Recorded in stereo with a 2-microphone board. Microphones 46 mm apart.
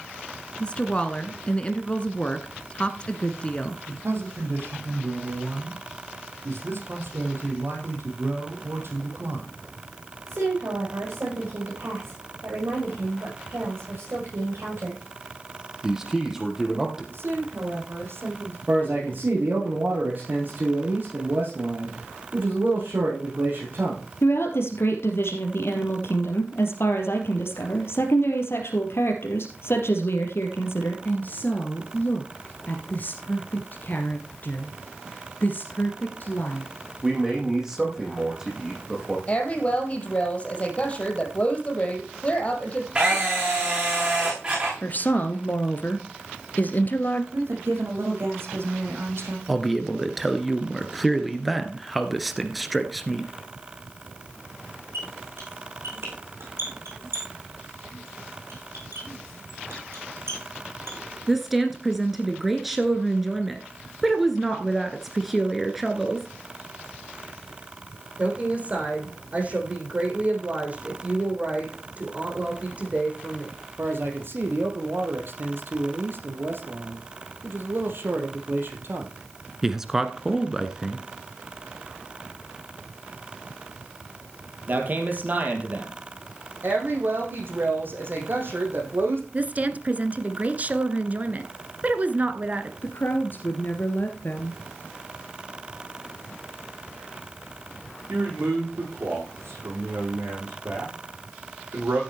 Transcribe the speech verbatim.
Mister Waller, in the intervals of work, talked a good deal. Because of conditions in global warming, is this prosperity likely to grow or to decline? Soon, however, something came to pass that reminded him what perils were still to be encountered. These keys were given up to. Soon, however, something... As far as I can see, the open water extends to an east and west line, which is a little short of the glacier tongue. Throughout this great division of the animal kingdom, as far as I can discover, secondary sexual characters, such as we are here considered. And so, look at this perfect character, this perfect life. We may need something more to eat before... Every well he drills is a gusher that blows the rig clear up into... Her song, moreover, is interlarded with a given a little gasp as Mary Armstrong. I'll be able to tell you more clearly then how this thing strikes me. This dance presented a great show of enjoyment, but it was not without its peculiar troubles. Joking aside, I shall be greatly obliged if you will write to Aunt Wealthy today for me. As far as I can see, the open water extends to an east and west line, which is a little short of the glacier tongue. He has caught cold, I think. Thou camest nigh unto them. Every well he drills is a gusher that blows... This dance presented a great show of enjoyment, but it was not without it. The crowds would never let them. He removed the cloths from the young man's back and rubbed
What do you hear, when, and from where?
0.6 s a woman speaking: 25° left (ahead or behind), 1.2 m
3.9 s a man speaking: 65° right (ahead or behind), 5 m
10.3 s a woman speaking: 70° right (ahead or behind), 8.5 m
15.8 s a man speaking: 10° right (ahead or behind), 4.5 m
17.1 s a woman speaking: 60° right (ahead or behind), 6.5 m
18.7 s a man speaking: 45° right (ahead or behind), 7 m
24.2 s a woman speaking: 65° left (ahead or behind), 2.5 m
31.1 s a woman speaking: 40° left (ahead or behind), 1.8 m
37.0 s a man speaking: 15° right (ahead or behind), 6 m
39.3 s a woman speaking: 30° left (ahead or behind), 4 m
43.0 s a camera shutter: 25° right (ahead or behind), 9 m
44.8 s a woman speaking: 40° left (ahead or behind), 1.7 m
47.3 s a woman speaking: 65° right (ahead or behind), 5 m
49.5 s a man speaking: centre (ahead or behind), 1.7 m
54.9 s a squeak: 70° right (ahead or behind), 7.5 m
61.3 s a woman speaking: 5° right (ahead or behind), 1.3 m
68.2 s a woman speaking: 30° right (ahead or behind), 4.5 m
73.8 s a man speaking: 55° right (ahead or behind), 4 m
79.6 s a man speaking: 10° right (ahead or behind), 1.3 m
84.7 s a man speaking: 40° right (ahead or behind), 4 m
86.6 s a woman speaking: 50° right (ahead or behind), 6 m
89.3 s a woman speaking: 35° right (ahead or behind), 1.4 m
92.8 s a woman speaking: 45° left (ahead or behind), 1.6 m
98.1 s a man speaking: 65° right (ahead or behind), 9 m